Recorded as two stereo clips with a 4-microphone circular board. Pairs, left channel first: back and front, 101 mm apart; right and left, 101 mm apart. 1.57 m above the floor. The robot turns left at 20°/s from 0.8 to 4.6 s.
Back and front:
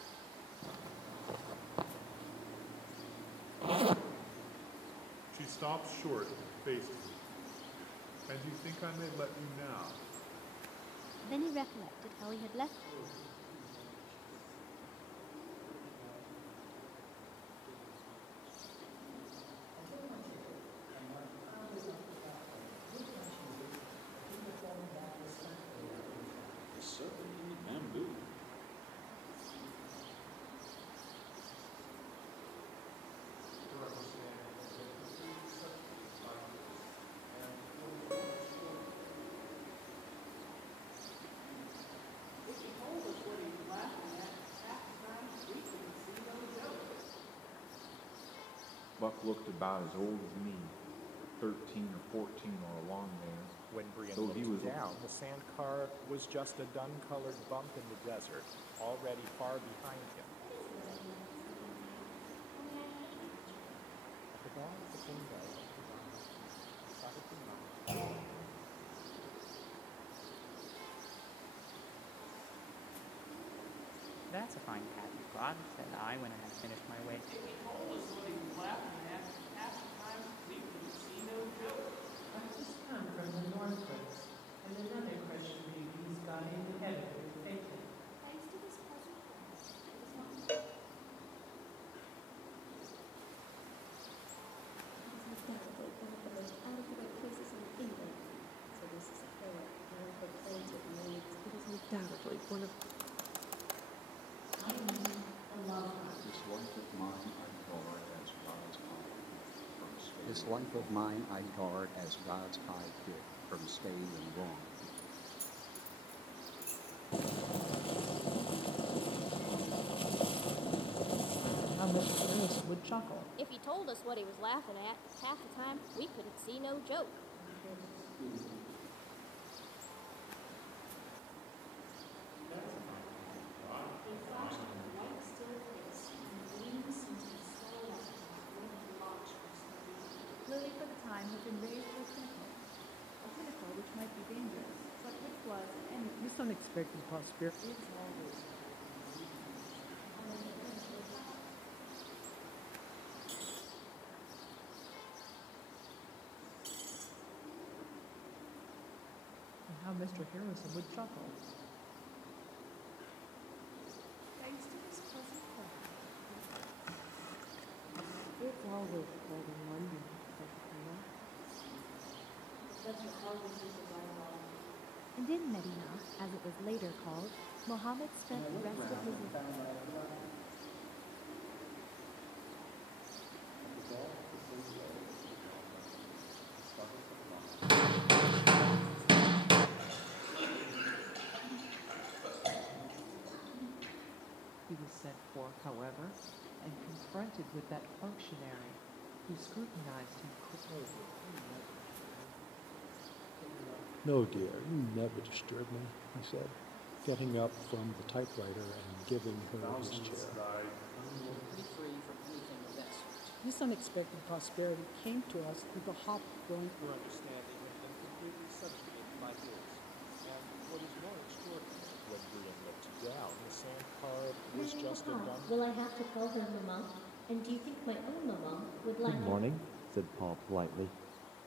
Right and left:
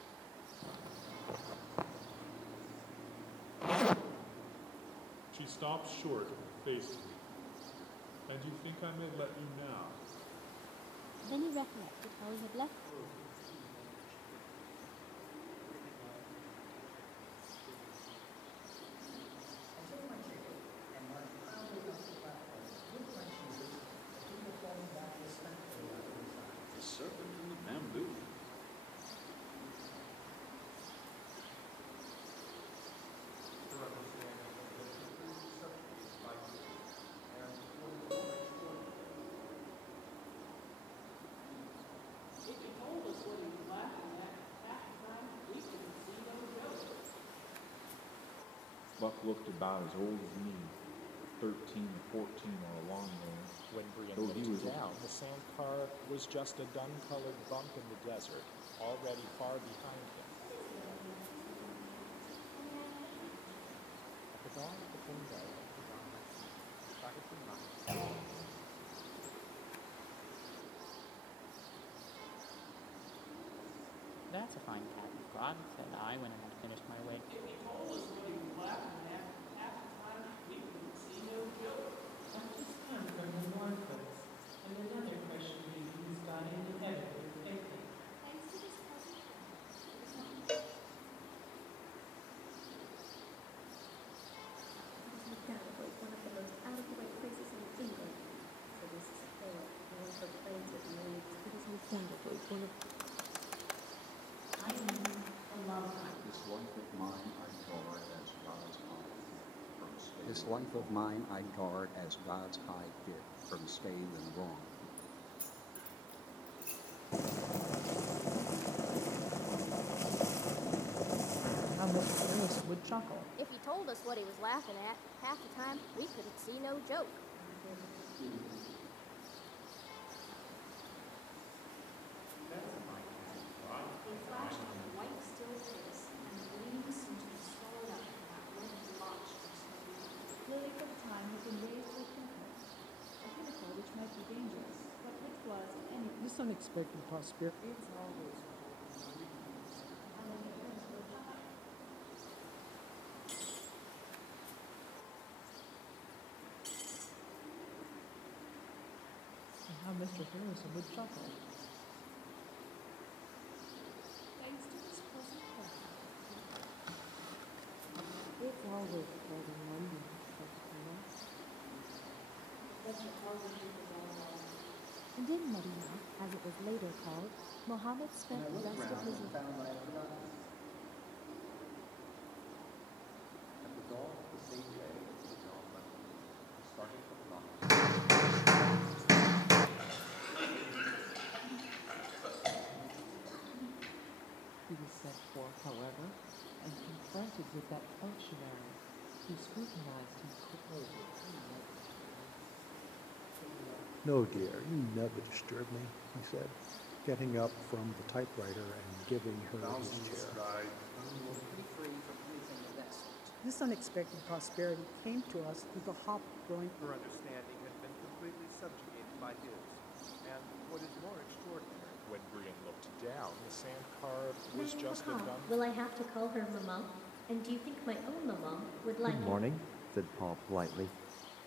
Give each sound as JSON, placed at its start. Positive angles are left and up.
{"t": 0.6, "sound": "a zipper", "azimuth_deg": 50, "distance_m": 0.9}
{"t": 5.3, "sound": "a man speaking", "azimuth_deg": 65, "distance_m": 1.9}
{"t": 11.2, "sound": "a woman speaking", "azimuth_deg": 80, "distance_m": 0.7}
{"t": 12.8, "sound": "a man speaking", "azimuth_deg": -5, "distance_m": 5.0}
{"t": 19.8, "sound": "a man speaking", "azimuth_deg": -5, "distance_m": 8.5}
{"t": 26.7, "sound": "a man speaking", "azimuth_deg": -5, "distance_m": 3.0}
{"t": 33.7, "sound": "a man speaking", "azimuth_deg": -20, "distance_m": 9.5}
{"t": 38.1, "sound": "a guitar", "azimuth_deg": 65, "distance_m": 3.0}
{"t": 42.5, "sound": "a woman speaking", "azimuth_deg": -55, "distance_m": 4.0}
{"t": 49.0, "sound": "a man speaking", "azimuth_deg": -105, "distance_m": 1.2}
{"t": 53.7, "sound": "a man speaking", "azimuth_deg": -70, "distance_m": 0.9}
{"t": 60.4, "sound": "a woman speaking", "azimuth_deg": -25, "distance_m": 9.0}
{"t": 64.3, "sound": "a man speaking", "azimuth_deg": -15, "distance_m": 1.3}
{"t": 67.9, "sound": "a clunk", "azimuth_deg": 160, "distance_m": 8.0}
{"t": 74.3, "sound": "a man speaking", "azimuth_deg": -115, "distance_m": 1.0}
{"t": 77.3, "sound": "a woman speaking", "azimuth_deg": 85, "distance_m": 9.5}
{"t": 82.3, "sound": "a woman speaking", "azimuth_deg": 60, "distance_m": 9.0}
{"t": 88.2, "sound": "a woman speaking", "azimuth_deg": 50, "distance_m": 5.0}
{"t": 90.5, "sound": "a cowbell", "azimuth_deg": -150, "distance_m": 1.3}
{"t": 95.1, "sound": "a woman speaking", "azimuth_deg": 160, "distance_m": 3.0}
{"t": 101.5, "sound": "a woman speaking", "azimuth_deg": 100, "distance_m": 1.2}
{"t": 102.8, "sound": "typing on a keyboard", "azimuth_deg": 10, "distance_m": 1.7}
{"t": 104.6, "sound": "a woman speaking", "azimuth_deg": 10, "distance_m": 9.0}
{"t": 106.2, "sound": "a man speaking", "azimuth_deg": 140, "distance_m": 3.5}
{"t": 110.2, "sound": "a man speaking", "azimuth_deg": -45, "distance_m": 0.8}
{"t": 115.0, "sound": "keys jangling", "azimuth_deg": 165, "distance_m": 4.5}
{"t": 117.1, "sound": "boiling", "azimuth_deg": -150, "distance_m": 1.3}
{"t": 121.6, "sound": "a woman speaking", "azimuth_deg": 140, "distance_m": 1.9}
{"t": 123.4, "sound": "a woman speaking", "azimuth_deg": -145, "distance_m": 0.8}
{"t": 127.4, "sound": "a man speaking", "azimuth_deg": 70, "distance_m": 4.0}
{"t": 132.5, "sound": "a man speaking", "azimuth_deg": -20, "distance_m": 8.5}
{"t": 134.1, "sound": "a woman speaking", "azimuth_deg": 5, "distance_m": 5.5}
{"t": 140.5, "sound": "a woman speaking", "azimuth_deg": 75, "distance_m": 1.9}
{"t": 146.2, "sound": "a woman speaking", "azimuth_deg": 110, "distance_m": 0.7}
{"t": 147.6, "sound": "a woman speaking", "azimuth_deg": -155, "distance_m": 3.5}
{"t": 150.0, "sound": "a woman speaking", "azimuth_deg": 135, "distance_m": 7.0}
{"t": 153.3, "sound": "cutlery clinking", "azimuth_deg": -5, "distance_m": 2.0}
{"t": 159.7, "sound": "a woman speaking", "azimuth_deg": -60, "distance_m": 1.2}
{"t": 164.4, "sound": "a woman speaking", "azimuth_deg": -55, "distance_m": 2.5}
{"t": 166.5, "sound": "a drawer", "azimuth_deg": 125, "distance_m": 2.0}
{"t": 168.4, "sound": "a woman speaking", "azimuth_deg": 50, "distance_m": 1.4}
{"t": 172.6, "sound": "a woman speaking", "azimuth_deg": -85, "distance_m": 6.0}
{"t": 175.2, "sound": "a woman speaking", "azimuth_deg": 110, "distance_m": 0.6}
{"t": 178.3, "sound": "a man speaking", "azimuth_deg": 145, "distance_m": 4.5}
{"t": 183.6, "sound": "a man speaking", "azimuth_deg": -5, "distance_m": 2.5}
{"t": 187.6, "sound": "hammering", "azimuth_deg": 35, "distance_m": 0.8}
{"t": 189.8, "sound": "a cough", "azimuth_deg": -5, "distance_m": 8.5}
{"t": 194.7, "sound": "a woman speaking", "azimuth_deg": -75, "distance_m": 1.0}
{"t": 200.7, "sound": "a man speaking", "azimuth_deg": -65, "distance_m": 1.7}
{"t": 204.0, "sound": "a man speaking", "azimuth_deg": -150, "distance_m": 0.7}
{"t": 209.6, "sound": "a man speaking", "azimuth_deg": 150, "distance_m": 3.5}
{"t": 211.5, "sound": "a man speaking", "azimuth_deg": 145, "distance_m": 2.0}
{"t": 213.4, "sound": "a woman speaking", "azimuth_deg": 150, "distance_m": 0.8}
{"t": 216.8, "sound": "a man speaking", "azimuth_deg": -20, "distance_m": 1.2}
{"t": 222.1, "sound": "a man speaking", "azimuth_deg": -170, "distance_m": 0.7}
{"t": 224.5, "sound": "a woman speaking", "azimuth_deg": 180, "distance_m": 3.0}
{"t": 229.1, "sound": "a man speaking", "azimuth_deg": 20, "distance_m": 0.6}